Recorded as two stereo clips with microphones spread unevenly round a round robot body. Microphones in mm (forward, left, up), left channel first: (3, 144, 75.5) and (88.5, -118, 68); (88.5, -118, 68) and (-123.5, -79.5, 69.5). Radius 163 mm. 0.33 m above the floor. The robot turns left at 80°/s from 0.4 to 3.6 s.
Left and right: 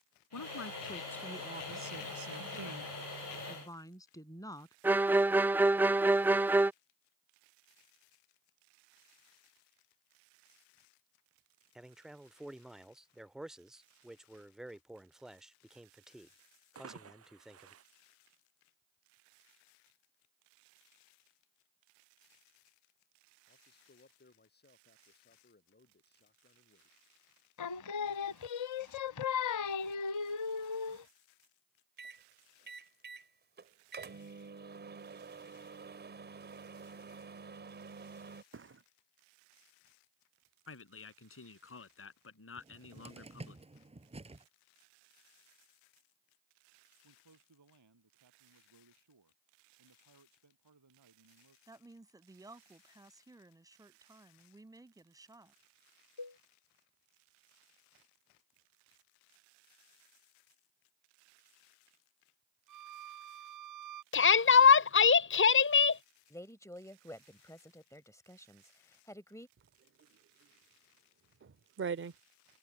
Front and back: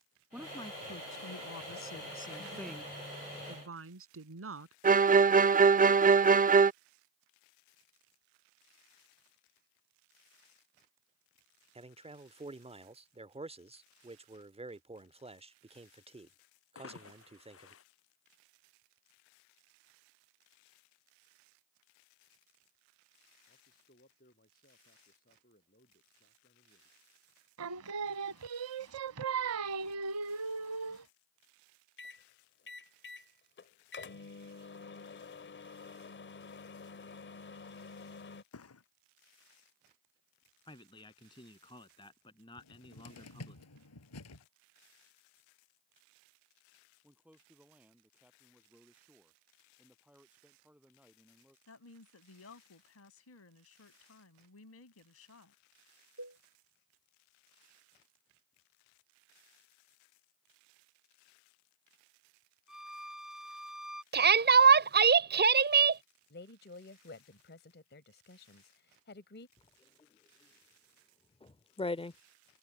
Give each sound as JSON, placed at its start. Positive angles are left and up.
{"t": 0.3, "sound": "a woman speaking", "azimuth_deg": 85}
{"t": 4.8, "sound": "a violin", "azimuth_deg": -150}
{"t": 11.8, "sound": "a man speaking", "azimuth_deg": -155}
{"t": 16.8, "sound": "a splash", "azimuth_deg": -30}
{"t": 23.5, "sound": "a man speaking", "azimuth_deg": 50}
{"t": 27.6, "sound": "singing", "azimuth_deg": 140}
{"t": 32.0, "sound": "a microwave", "azimuth_deg": -25}
{"t": 38.5, "sound": "a thud", "azimuth_deg": -25}
{"t": 40.7, "sound": "a man speaking", "azimuth_deg": 65}
{"t": 42.6, "sound": "a cupboard door", "azimuth_deg": 0}
{"t": 47.0, "sound": "a man speaking", "azimuth_deg": -105}
{"t": 51.7, "sound": "a woman speaking", "azimuth_deg": 5}
{"t": 56.2, "sound": "a cowbell", "azimuth_deg": 125}
{"t": 62.7, "sound": "a violin", "azimuth_deg": -100}
{"t": 64.1, "sound": "a shout", "azimuth_deg": 145}
{"t": 66.3, "sound": "a woman speaking", "azimuth_deg": 30}
{"t": 69.6, "sound": "writing", "azimuth_deg": -65}